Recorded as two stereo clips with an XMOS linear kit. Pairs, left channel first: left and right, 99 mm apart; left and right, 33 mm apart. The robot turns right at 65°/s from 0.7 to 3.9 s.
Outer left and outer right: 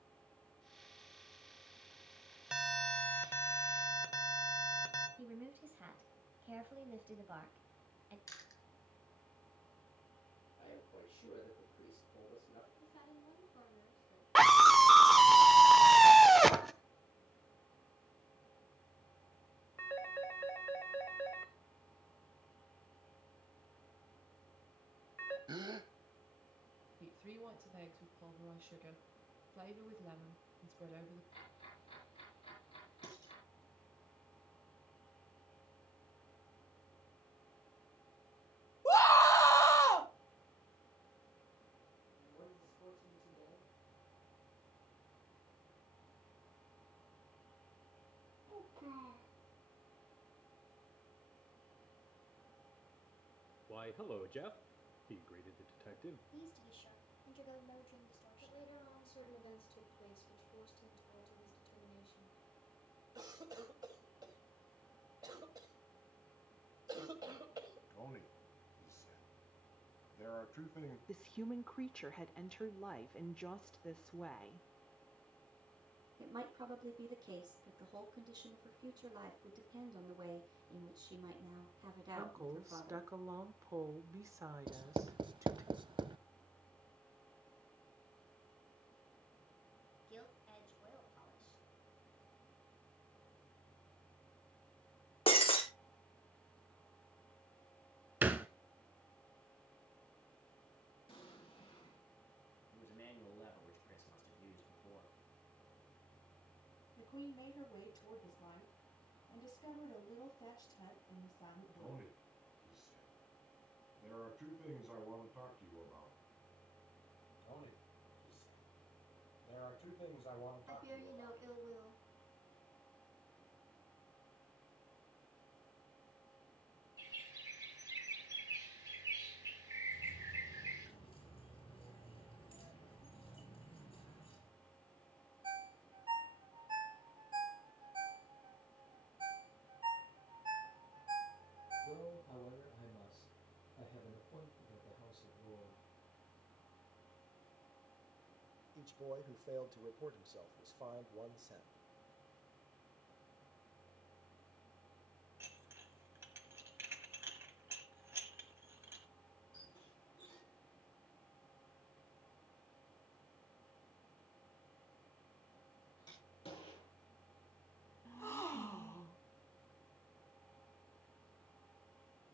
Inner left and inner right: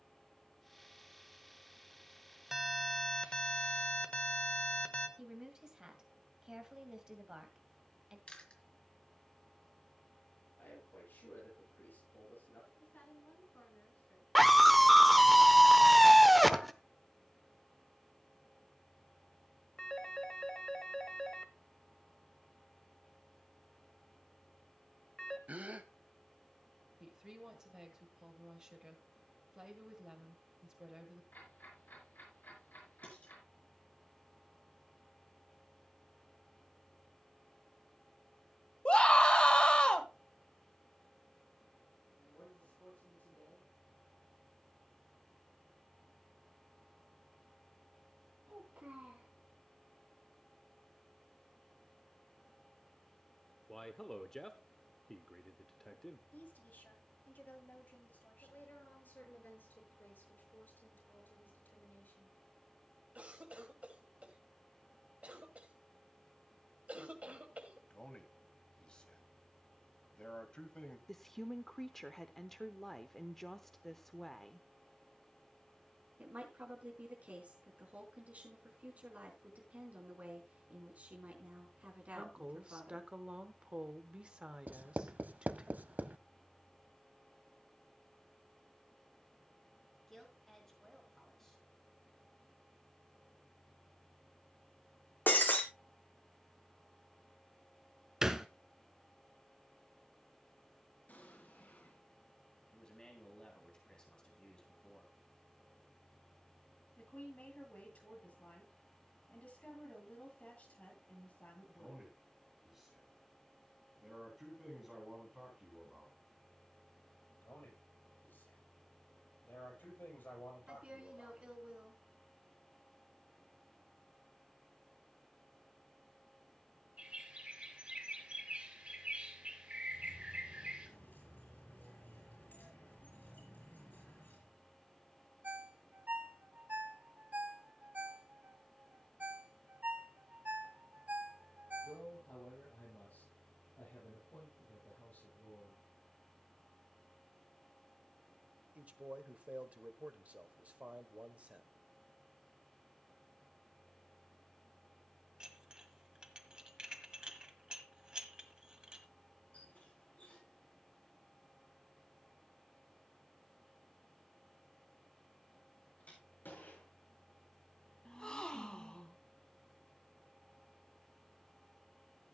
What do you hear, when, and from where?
2.5 s an alarm: 10° right, 1.3 m; by 5.1 s 80° left, 1.3 m
5.2 s a woman speaking: 20° right (ahead or behind), 2 m
8.3 s chewing: 35° left (ahead or behind), 1.9 m
10.6 s a man speaking: 85° left, 9 m
12.8 s a woman speaking: 60° left (ahead or behind), 5.5 m
14.3 s a scream: centre (ahead or behind), 1.0 m
19.8 s a phone ringing: 25° left (ahead or behind), 1.1 m
25.5 s a gasp: 45° right (ahead or behind), 0.8 m
27.0 s a woman speaking: 25° right (ahead or behind), 1.7 m
31.3 s ticking: 80° left, 6.5 m
33.0 s dishes clattering: 45° left (ahead or behind), 5 m
38.9 s a scream: 35° left (ahead or behind), 1.8 m
42.2 s a man speaking: 50° left (ahead or behind), 8 m
48.5 s a child speaking: 50° right (ahead or behind), 3 m
53.7 s a man speaking: 15° left (ahead or behind), 0.8 m
56.3 s a woman speaking: 65° left (ahead or behind), 3 m
58.4 s a woman speaking: 70° left (ahead or behind), 5.5 m
63.1 s a cough: 40° right (ahead or behind), 2.5 m
67.9 s a man speaking: 30° left (ahead or behind), 2.0 m
71.1 s a woman speaking: 10° left (ahead or behind), 0.7 m
76.2 s a woman speaking: 45° right (ahead or behind), 4.5 m
82.2 s a woman speaking: 30° right (ahead or behind), 1.0 m
84.7 s writing: 55° right (ahead or behind), 0.5 m
90.0 s a woman speaking: 10° left (ahead or behind), 6 m
95.3 s breaking glass: 65° left (ahead or behind), 1.5 m
98.2 s a thud: 20° right (ahead or behind), 1.0 m
101.1 s an explosion: 65° left (ahead or behind), 3 m
102.7 s a man speaking: 25° left (ahead or behind), 3 m
107.0 s a woman speaking: 45° left (ahead or behind), 8.5 m
111.7 s a man speaking: 5° right (ahead or behind), 4 m
117.4 s a man speaking: 80° left, 9 m
120.7 s a woman speaking: 30° right (ahead or behind), 6 m
127.0 s a bird: 35° right (ahead or behind), 6 m
129.9 s keys jangling: 70° left (ahead or behind), 6 m
135.4 s a ringtone: 55° right (ahead or behind), 1.2 m
141.8 s a man speaking: 65° left (ahead or behind), 9 m
148.8 s a man speaking: 40° right (ahead or behind), 1.2 m
155.4 s dishes clattering: 25° right (ahead or behind), 1.4 m
159.5 s a squeak: 50° left (ahead or behind), 5 m
166.4 s a gunshot: 75° left (ahead or behind), 7.5 m
168.1 s a gasp: 25° left (ahead or behind), 1.1 m